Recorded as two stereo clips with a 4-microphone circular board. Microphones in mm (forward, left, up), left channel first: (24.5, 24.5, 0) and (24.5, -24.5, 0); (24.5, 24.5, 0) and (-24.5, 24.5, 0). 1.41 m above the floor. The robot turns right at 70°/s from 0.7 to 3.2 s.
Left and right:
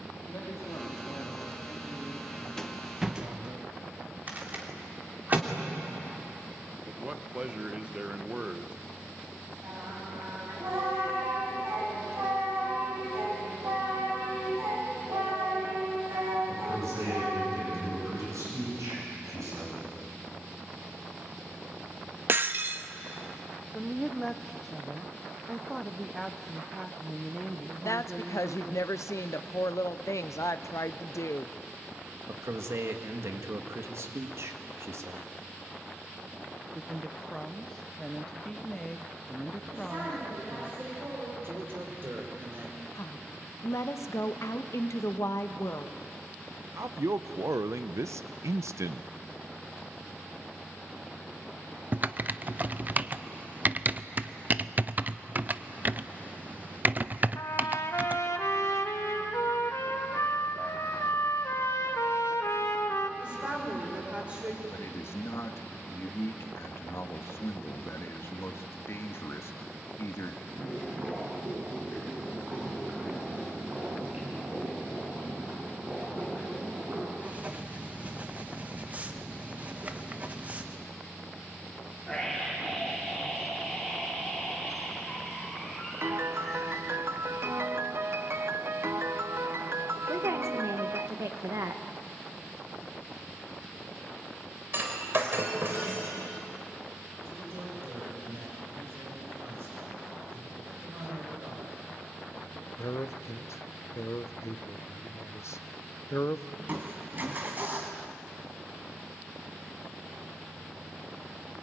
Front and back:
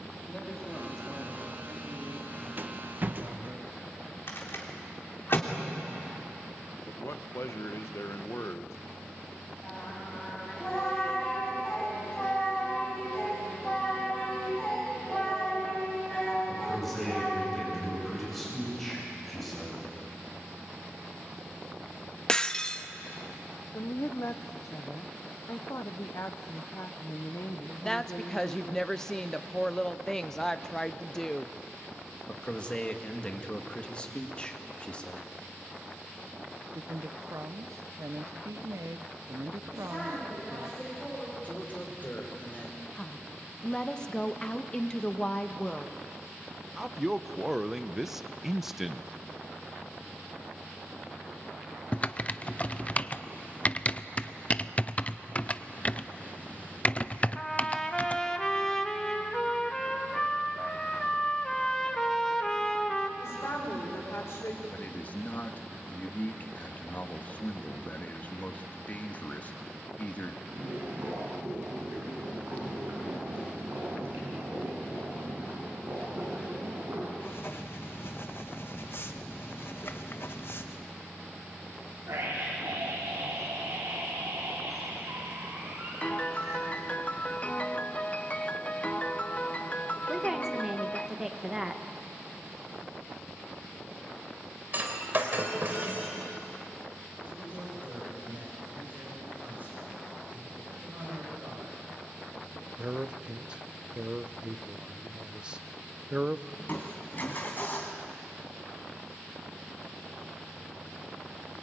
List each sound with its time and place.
0.3 s a man speaking: 75° left, 3.5 m; by 3.6 s 110° right, 3.5 m
2.6 s a rattle: 165° left, 0.6 m; by 3.5 s 155° right, 0.6 m
4.3 s a rattle: 35° right, 3 m
6.9 s a man speaking: 20° right, 1.1 m
9.6 s singing: 70° right, 8 m
16.5 s a man speaking: 85° right, 9.5 m
22.3 s breaking glass: 65° right, 0.9 m
23.7 s a woman speaking: straight ahead, 0.9 m
27.9 s a woman speaking: 80° left, 0.6 m
32.3 s a man speaking: 65° right, 1.8 m
36.7 s a woman speaking: 165° left, 0.7 m
39.7 s a woman speaking: 85° right, 9 m
41.4 s a man speaking: 50° right, 4 m
43.0 s a woman speaking: 75° left, 1.2 m
46.8 s a man speaking: 95° right, 0.6 m
51.9 s typing on a keyboard: 45° right, 0.5 m
57.4 s a trumpet: 80° left, 1.5 m
63.2 s a woman speaking: 25° right, 5.5 m
64.7 s a man speaking: 60° left, 1.7 m
70.5 s boiling: 140° right, 8 m
77.2 s writing: 30° right, 1.0 m
82.1 s a scream: 175° left, 3.5 m
86.0 s a piano: 55° right, 0.5 m
90.1 s a woman speaking: 100° right, 1.7 m
94.7 s breaking glass: 130° right, 3 m
97.2 s a man speaking: 130° right, 8.5 m
102.8 s a man speaking: 115° left, 0.8 m
106.6 s crushing: 45° right, 2.5 m